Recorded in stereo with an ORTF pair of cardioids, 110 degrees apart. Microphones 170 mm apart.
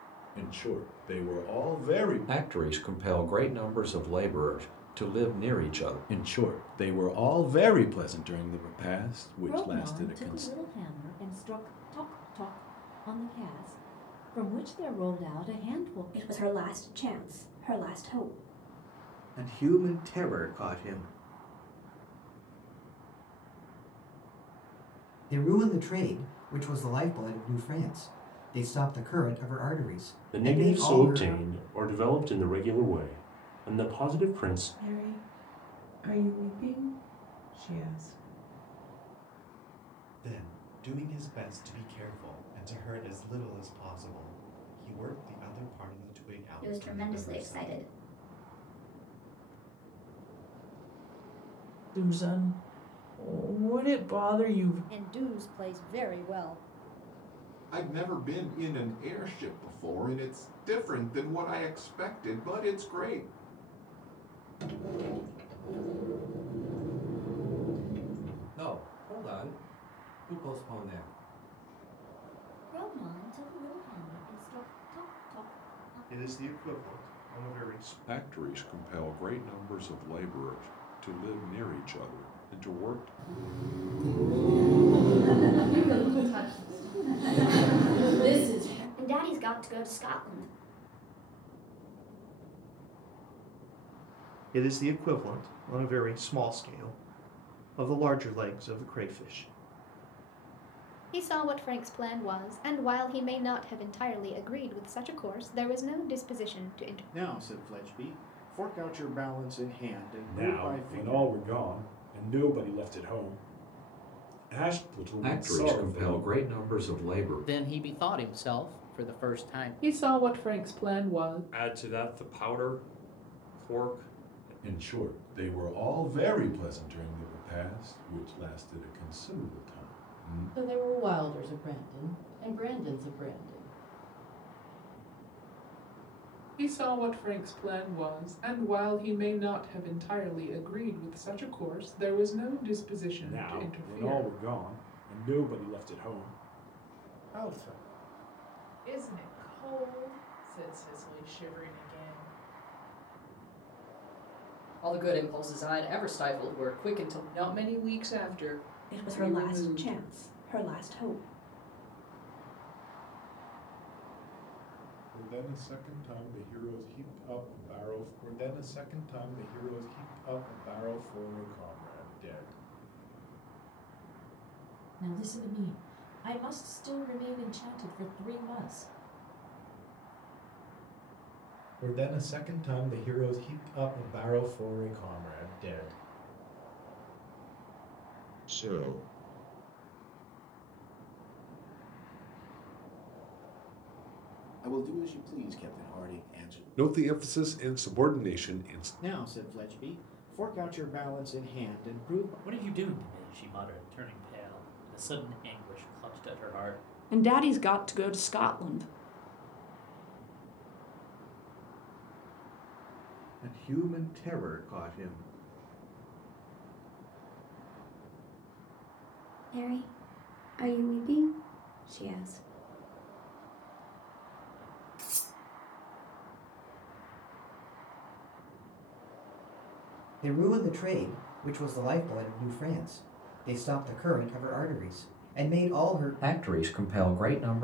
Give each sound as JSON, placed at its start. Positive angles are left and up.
{"t": 0.3, "sound": "a man speaking", "azimuth_deg": 50, "distance_m": 1.1}
{"t": 2.3, "sound": "a man speaking", "azimuth_deg": -35, "distance_m": 0.8}
{"t": 6.1, "sound": "a man speaking", "azimuth_deg": 55, "distance_m": 0.5}
{"t": 9.5, "sound": "a woman speaking", "azimuth_deg": 25, "distance_m": 0.6}
{"t": 16.1, "sound": "a woman speaking", "azimuth_deg": -65, "distance_m": 2.5}
{"t": 19.4, "sound": "a man speaking", "azimuth_deg": -20, "distance_m": 0.9}
{"t": 25.3, "sound": "a man speaking", "azimuth_deg": 35, "distance_m": 1.6}
{"t": 30.3, "sound": "a man speaking", "azimuth_deg": -30, "distance_m": 1.0}
{"t": 34.8, "sound": "a woman speaking", "azimuth_deg": -65, "distance_m": 1.9}
{"t": 40.2, "sound": "a man speaking", "azimuth_deg": -50, "distance_m": 1.4}
{"t": 46.6, "sound": "a woman speaking", "azimuth_deg": -70, "distance_m": 2.5}
{"t": 52.0, "sound": "a woman speaking", "azimuth_deg": -20, "distance_m": 1.1}
{"t": 54.9, "sound": "a woman speaking", "azimuth_deg": -40, "distance_m": 0.6}
{"t": 57.7, "sound": "a man speaking", "azimuth_deg": -70, "distance_m": 2.5}
{"t": 64.6, "sound": "a sliding door", "azimuth_deg": -70, "distance_m": 1.0}
{"t": 68.6, "sound": "a man speaking", "azimuth_deg": -60, "distance_m": 1.8}
{"t": 72.7, "sound": "a woman speaking", "azimuth_deg": -70, "distance_m": 2.5}
{"t": 76.1, "sound": "a man speaking", "azimuth_deg": -60, "distance_m": 1.4}
{"t": 78.1, "sound": "a man speaking", "azimuth_deg": 55, "distance_m": 0.7}
{"t": 83.2, "sound": "laughter", "azimuth_deg": -25, "distance_m": 0.5}
{"t": 89.0, "sound": "a woman speaking", "azimuth_deg": -65, "distance_m": 1.9}
{"t": 94.5, "sound": "a man speaking", "azimuth_deg": -60, "distance_m": 0.5}
{"t": 101.1, "sound": "a woman speaking", "azimuth_deg": 40, "distance_m": 0.7}
{"t": 107.1, "sound": "a man speaking", "azimuth_deg": -5, "distance_m": 0.8}
{"t": 110.3, "sound": "a man speaking", "azimuth_deg": -55, "distance_m": 1.3}
{"t": 115.2, "sound": "a man speaking", "azimuth_deg": -70, "distance_m": 2.5}
{"t": 117.5, "sound": "a man speaking", "azimuth_deg": 60, "distance_m": 0.5}
{"t": 119.8, "sound": "a woman speaking", "azimuth_deg": -30, "distance_m": 0.5}
{"t": 121.5, "sound": "a man speaking", "azimuth_deg": 60, "distance_m": 0.8}
{"t": 124.6, "sound": "a man speaking", "azimuth_deg": -70, "distance_m": 1.5}
{"t": 130.6, "sound": "a woman speaking", "azimuth_deg": -60, "distance_m": 1.8}
{"t": 136.6, "sound": "a woman speaking", "azimuth_deg": -70, "distance_m": 1.7}
{"t": 143.2, "sound": "a man speaking", "azimuth_deg": -30, "distance_m": 0.6}
{"t": 147.3, "sound": "a man speaking", "azimuth_deg": -15, "distance_m": 1.2}
{"t": 148.8, "sound": "a woman speaking", "azimuth_deg": -65, "distance_m": 2.0}
{"t": 154.8, "sound": "a man speaking", "azimuth_deg": 50, "distance_m": 1.0}
{"t": 157.3, "sound": "a woman speaking", "azimuth_deg": -60, "distance_m": 1.3}
{"t": 158.9, "sound": "a woman speaking", "azimuth_deg": 65, "distance_m": 0.8}
{"t": 165.1, "sound": "a man speaking", "azimuth_deg": -40, "distance_m": 1.1}
{"t": 168.2, "sound": "a man speaking", "azimuth_deg": 60, "distance_m": 1.0}
{"t": 175.0, "sound": "a woman speaking", "azimuth_deg": -60, "distance_m": 1.9}
{"t": 181.8, "sound": "a man speaking", "azimuth_deg": -60, "distance_m": 1.6}
{"t": 188.5, "sound": "a man speaking", "azimuth_deg": -45, "distance_m": 0.5}
{"t": 194.6, "sound": "a man speaking", "azimuth_deg": 25, "distance_m": 1.0}
{"t": 196.8, "sound": "a man speaking", "azimuth_deg": -50, "distance_m": 0.6}
{"t": 199.0, "sound": "a man speaking", "azimuth_deg": 30, "distance_m": 0.6}
{"t": 202.4, "sound": "a man speaking", "azimuth_deg": -50, "distance_m": 0.9}
{"t": 207.1, "sound": "a woman speaking", "azimuth_deg": 40, "distance_m": 0.6}
{"t": 213.4, "sound": "a man speaking", "azimuth_deg": -15, "distance_m": 0.7}
{"t": 219.5, "sound": "a woman speaking", "azimuth_deg": -20, "distance_m": 1.0}
{"t": 225.0, "sound": "cutlery clinking", "azimuth_deg": -65, "distance_m": 2.0}
{"t": 230.2, "sound": "a man speaking", "azimuth_deg": -50, "distance_m": 1.5}
{"t": 236.2, "sound": "a man speaking", "azimuth_deg": -15, "distance_m": 1.2}